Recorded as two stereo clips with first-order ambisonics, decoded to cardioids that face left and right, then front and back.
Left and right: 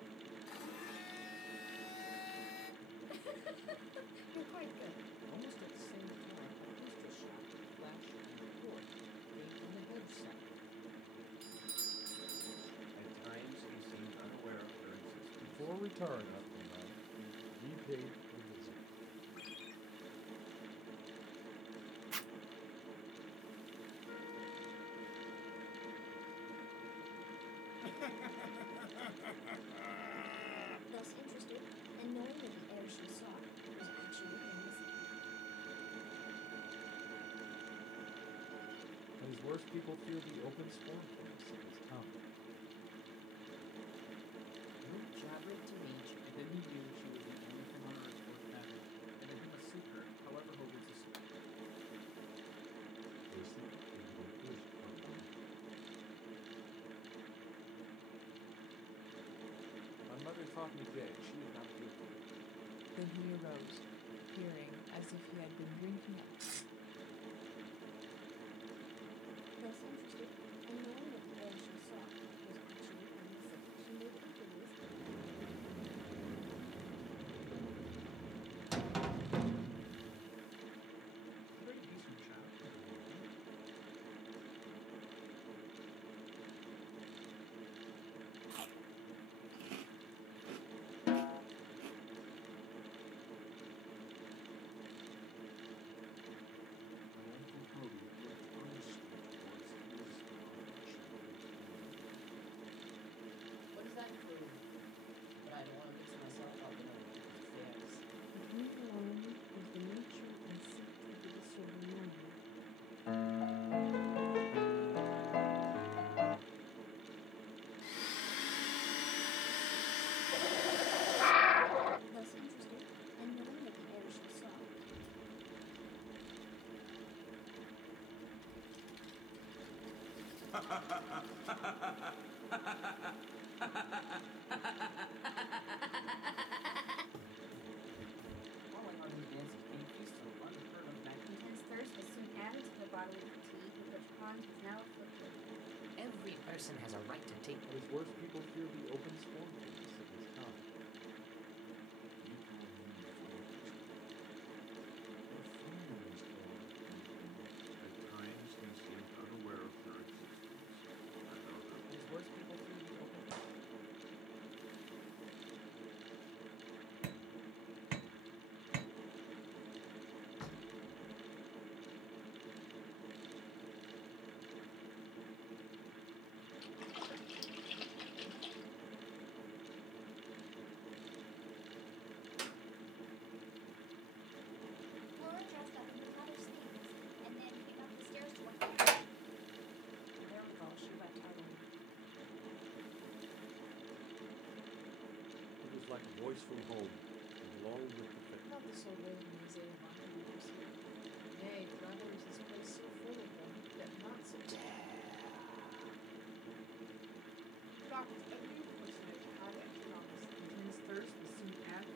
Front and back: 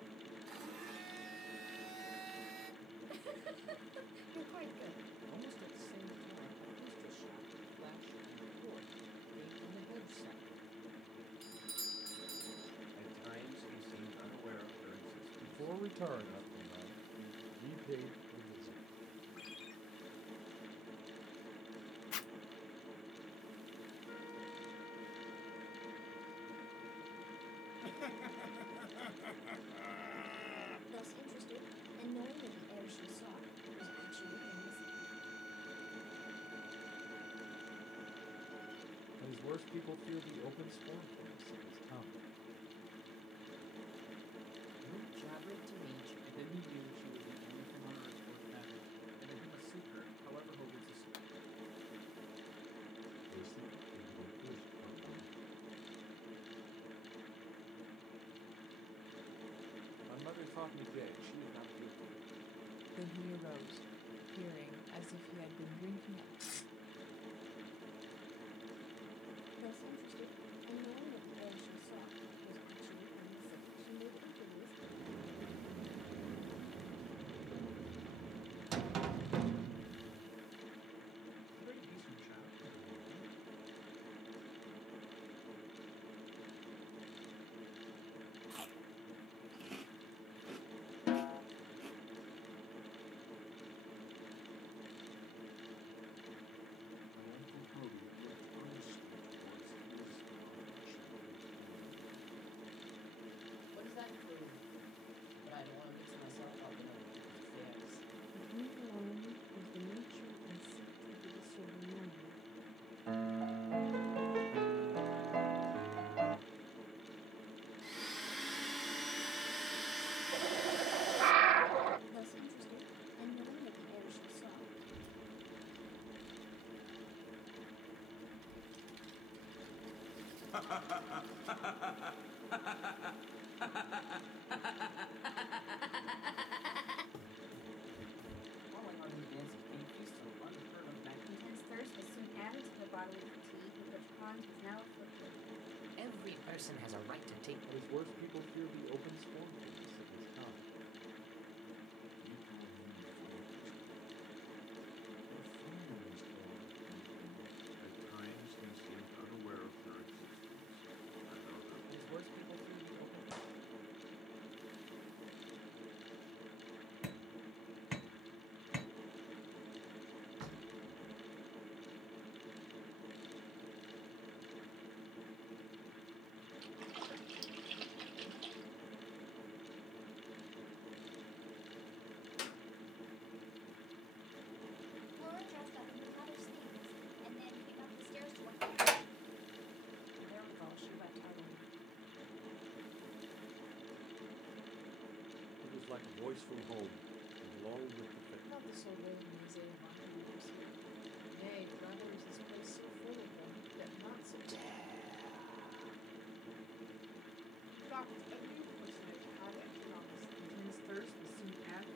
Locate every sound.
0.5 s a blender: 130° left, 1.1 m
2.8 s a giggle: 130° left, 1.4 m
5.3 s a man speaking: 125° left, 0.8 m
11.4 s a doorbell: 110° right, 1.0 m
12.9 s a man speaking: 85° right, 2.5 m
15.4 s a man speaking: 165° right, 0.5 m
19.4 s a ringtone: 60° left, 1.0 m
22.1 s a zipper: 30° right, 0.7 m
24.1 s a flute: 45° left, 1.2 m
27.8 s laughter: 60° left, 0.6 m
30.9 s a woman speaking: 80° left, 1.2 m
33.8 s a violin: 110° right, 1.7 m
39.2 s a man speaking: 50° left, 0.8 m
44.8 s a woman speaking: 90° left, 1.2 m
46.2 s a man speaking: 120° left, 0.8 m
51.1 s a pop: 10° left, 0.6 m
53.3 s a man speaking: 45° right, 2.5 m
60.1 s a man speaking: 165° left, 0.7 m
63.0 s a woman speaking: 70° left, 0.7 m
66.4 s tape being pulled: 55° right, 2.5 m
69.6 s a woman speaking: 10° right, 0.7 m
74.8 s a sliding door: 155° right, 0.6 m
81.6 s a man speaking: 50° left, 2.0 m
88.5 s chewing: 95° right, 0.6 m
91.1 s a snare drum: 50° left, 0.8 m
97.2 s a man speaking: 20° left, 1.2 m
103.7 s a woman speaking: 45° right, 2.5 m
108.3 s a woman speaking: 85° left, 0.6 m
113.1 s a piano: 125° left, 1.0 m
117.8 s a blender: 95° left, 0.7 m
120.3 s a bird: 145° left, 0.6 m
122.1 s a woman speaking: 35° left, 1.1 m
124.8 s a child speaking: 150° left, 1.1 m
130.5 s laughter: 5° right, 0.8 m
137.1 s running footsteps: 40° right, 1.9 m; by 138.5 s 75° right, 1.8 m
138.7 s a man speaking: 55° right, 2.5 m
141.3 s a woman speaking: 60° right, 2 m
146.0 s a man speaking: 150° right, 0.9 m
147.7 s a man speaking: 170° right, 0.7 m
152.2 s a man speaking: 50° right, 1.4 m
157.8 s a man speaking: 60° right, 2.5 m
161.9 s a man speaking: 175° left, 0.9 m
163.3 s a gunshot: 85° right, 0.5 m
167.0 s hammering: 95° right, 2 m
170.4 s knocking: 150° left, 1.2 m
176.6 s a splash: 140° left, 0.7 m
182.4 s a clap: 35° right, 1.0 m
185.2 s a woman speaking: 95° right, 2.5 m
188.6 s a door slam: 105° right, 1.4 m
190.2 s a woman speaking: 35° left, 1.7 m
195.6 s a man speaking: 120° right, 0.6 m
198.5 s a woman speaking: 20° left, 1.5 m
204.5 s whispering: 120° right, 0.6 m
207.7 s a woman speaking: 55° right, 2 m
210.4 s a woman speaking: 105° right, 2 m